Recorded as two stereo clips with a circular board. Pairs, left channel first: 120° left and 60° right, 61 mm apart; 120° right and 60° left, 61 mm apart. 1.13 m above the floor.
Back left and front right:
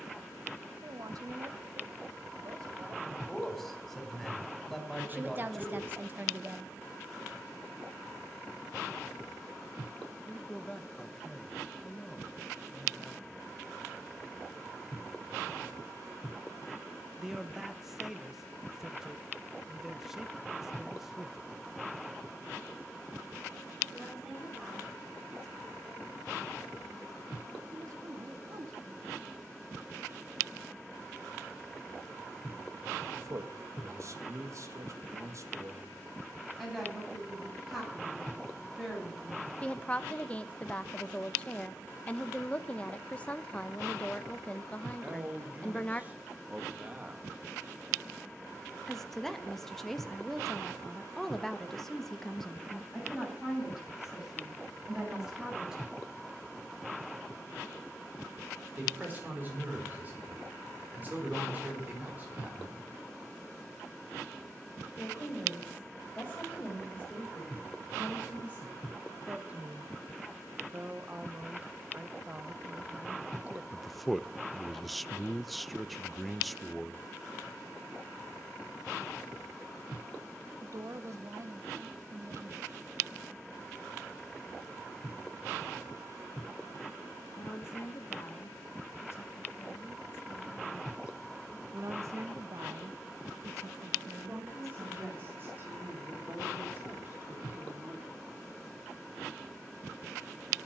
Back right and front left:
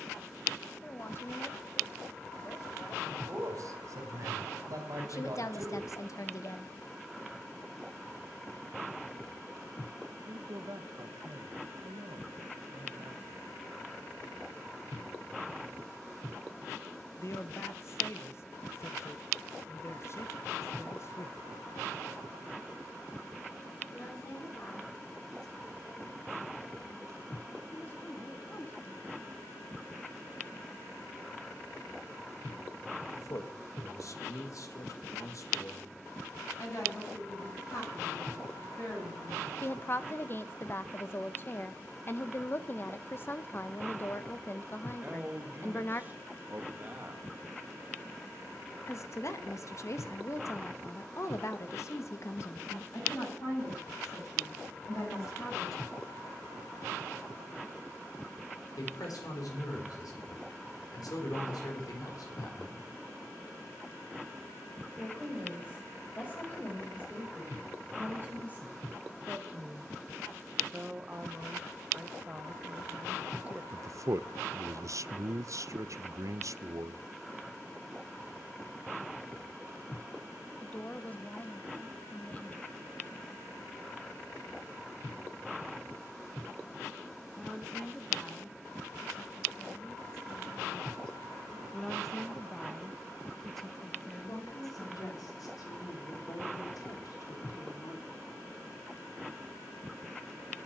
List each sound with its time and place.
0.8 s a woman speaking: 70° right, 1.2 m; by 3.0 s 75° right, 2.5 m
3.0 s a man speaking: 35° left, 3.5 m
5.1 s a woman speaking: 115° right, 1.0 m
10.3 s a man speaking: 40° left, 0.8 m
17.2 s a man speaking: 145° right, 0.9 m
23.9 s a woman speaking: 140° right, 8.5 m
27.7 s a man speaking: 65° right, 2.0 m
33.0 s a man speaking: 95° right, 1.7 m
36.6 s a woman speaking: 150° right, 7.5 m
39.6 s a woman speaking: 170° right, 0.6 m
45.0 s a man speaking: straight ahead, 1.9 m
48.9 s a woman speaking: 155° right, 1.2 m
52.9 s a woman speaking: 140° right, 8 m
58.8 s a woman speaking: 120° right, 4.5 m
65.0 s a woman speaking: 175° right, 6 m
69.3 s a woman speaking: straight ahead, 1.1 m
73.7 s a man speaking: 30° left, 0.5 m
80.6 s a woman speaking: 60° right, 0.7 m
87.4 s a woman speaking: 160° left, 2.5 m
91.7 s a woman speaking: 35° right, 1.5 m
94.3 s a woman speaking: 115° right, 3.5 m